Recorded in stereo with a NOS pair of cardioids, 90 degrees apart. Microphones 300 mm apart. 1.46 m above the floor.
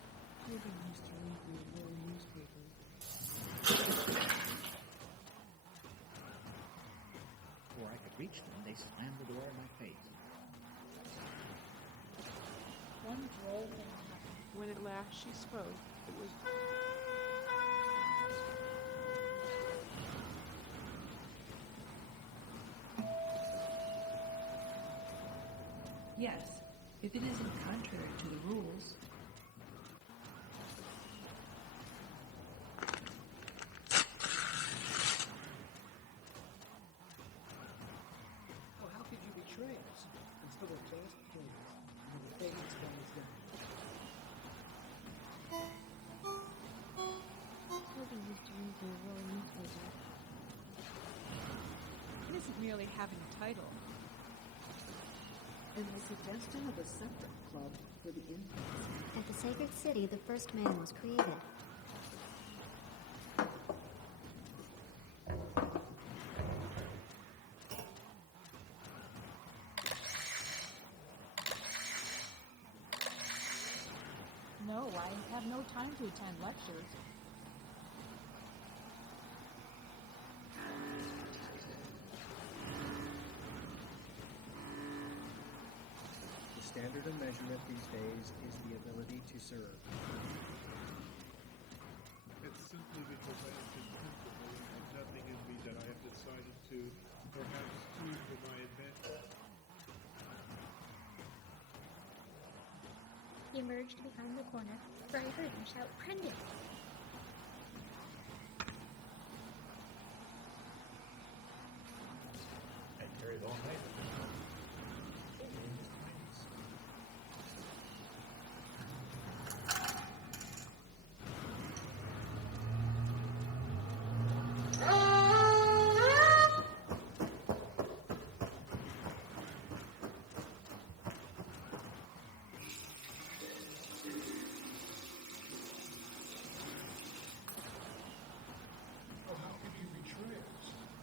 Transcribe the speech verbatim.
Before I could reach them, they slammed the door in my face. One droll thing happened. When at last she spoke, it was... Yes, if it isn't contrary to the rules. Well, how could you betray us until the last phase and the phase dies down? Hoping he's doing for a royal newspaper. It isn't merely having a title. And the suggestion of a separate club for the infants. At the sacred city, the first man was created. No, I have no time to attend lectures. The standard of measurement these days is the ability to serve. It's simply because I am contemptible and have nothing in me that I have decided to, perhaps use for my advantage. He emerged behind the corner, for I heard him shout, "Prentice!" I carried all night.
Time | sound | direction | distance
0.4 | a woman speaking | 35° left | 2.5 m
3.0 | an explosion | 70° right | 6.5 m
7.8 | a man speaking | 25° right | 1.8 m
13.0 | a woman speaking | 15° right | 3.5 m
14.5 | a woman speaking | straight ahead | 0.7 m
16.4 | a flute | 40° left | 0.5 m
23.0 | a guitar | 55° right | 2 m
26.2 | a woman speaking | 55° right | 2.5 m
32.8 | tearing paper | 50° left | 0.7 m
38.8 | a man speaking | 60° left | 2.5 m
45.5 | a ringtone | 50° right | 3 m
47.9 | a woman speaking | 5° left | 1.3 m
52.3 | a woman speaking | 60° right | 0.6 m
55.8 | a woman speaking | 10° left | 3 m
59.1 | a woman speaking | 60° left | 1.3 m
60.6 | dishes clattering | 55° left | 2 m
65.3 | knocking | 35° right | 6.5 m
67.7 | a clunk | 55° right | 1.5 m
69.8 | a camera shutter | 40° right | 7.5 m
74.6 | a woman speaking | 15° right | 1.6 m
80.5 | an alarm | 60° right | 9.5 m
86.6 | a man speaking | 35° left | 2 m
92.4 | a man speaking | 35° left | 1.9 m
99.0 | a cowbell | 60° right | 9 m
103.5 | a woman speaking | 35° left | 1.5 m
108.6 | snoring | 70° right | 2.5 m
113.0 | a man speaking | 35° right | 6 m
118.8 | a dropped coin | 55° right | 5 m
121.8 | a siren | 50° right | 5 m
126.6 | running footsteps | 60° right | 5 m
132.6 | a running tap | 65° right | 9.5 m
137.5 | breaking glass | 55° right | 7 m
139.3 | a man speaking | 45° right | 6.5 m